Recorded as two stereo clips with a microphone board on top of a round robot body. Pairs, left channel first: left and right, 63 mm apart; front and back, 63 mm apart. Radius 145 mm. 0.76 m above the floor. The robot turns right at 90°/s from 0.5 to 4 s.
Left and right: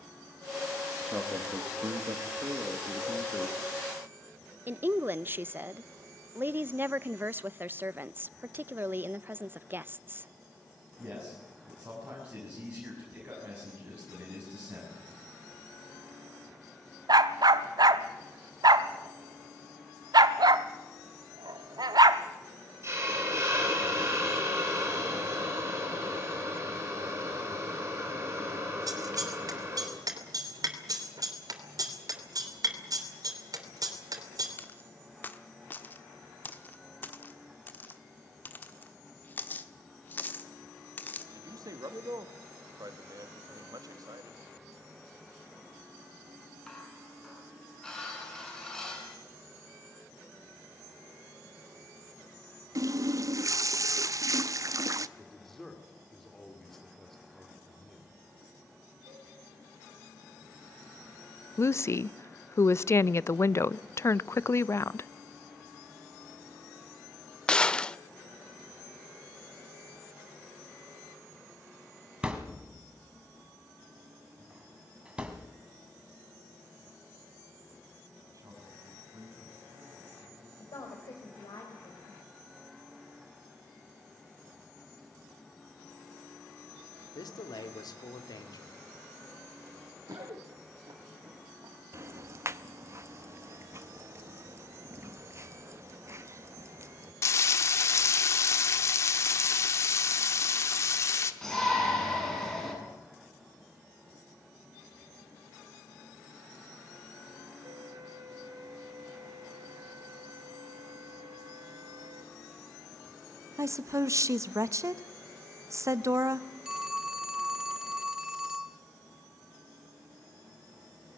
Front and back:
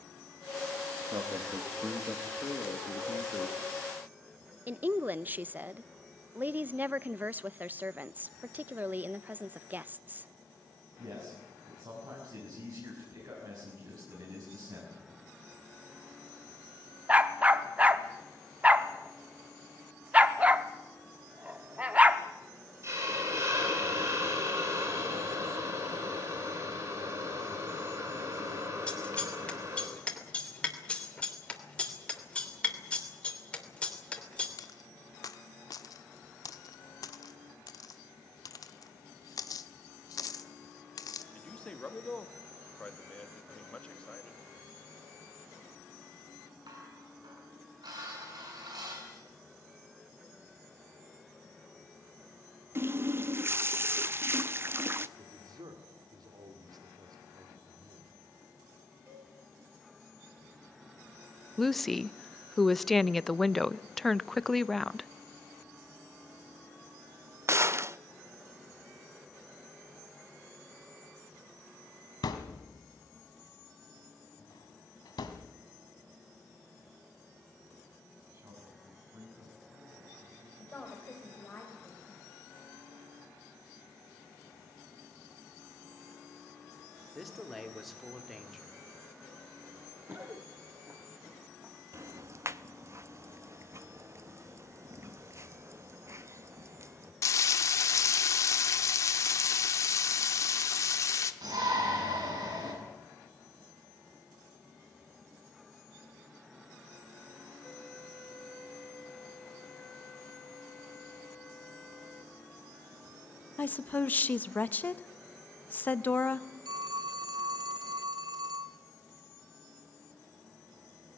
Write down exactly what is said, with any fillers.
In England, she said, ladies never converse with their servants, particularly in the presence of guests. Yes, but sometimes it is easier to pick up messages than it is to send them. Rubberdo? Cried the man, becoming much excited. The dessert is always the best part of the meal. Lucy, who was standing at the window, turned quickly round. This delay was full of danger. I suppose she's wretched, said Dora.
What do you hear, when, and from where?
1.0 s a man speaking: 175° left, 2.0 m; by 3.6 s 45° left, 2.0 m
4.7 s a woman speaking: 130° right, 0.6 m
11.0 s a man speaking: 160° right, 6.5 m
17.1 s a dog barking: 110° right, 0.7 m
22.8 s a hiss: 140° right, 7.5 m
28.9 s scissors: 75° right, 3 m
34.6 s a dropped coin: 25° left, 1.2 m
41.3 s a man speaking: 75° right, 1.2 m
46.7 s dishes clattering: 170° left, 6.5 m
52.8 s a running tap: 125° right, 0.6 m
55.2 s a man speaking: 175° left, 2.5 m
59.1 s a cowbell: 130° right, 3.5 m
61.6 s a woman speaking: 85° left, 0.6 m
67.5 s a gunshot: 160° left, 0.5 m
72.2 s a thud: 15° right, 1.4 m
78.3 s a man speaking: 130° right, 6.5 m
80.6 s a woman speaking: 70° left, 4 m
87.2 s a man speaking: 90° left, 2 m
89.7 s running footsteps: 135° right, 3.5 m; by 91.7 s 110° right, 4 m
91.9 s ticking: 135° right, 0.8 m
97.2 s frying: 40° left, 0.9 m
101.4 s a shout: 170° left, 9 m
107.6 s a flute: 85° right, 2.5 m
113.6 s a woman speaking: 60° right, 0.9 m
116.7 s a phone ringing: 175° right, 1.2 m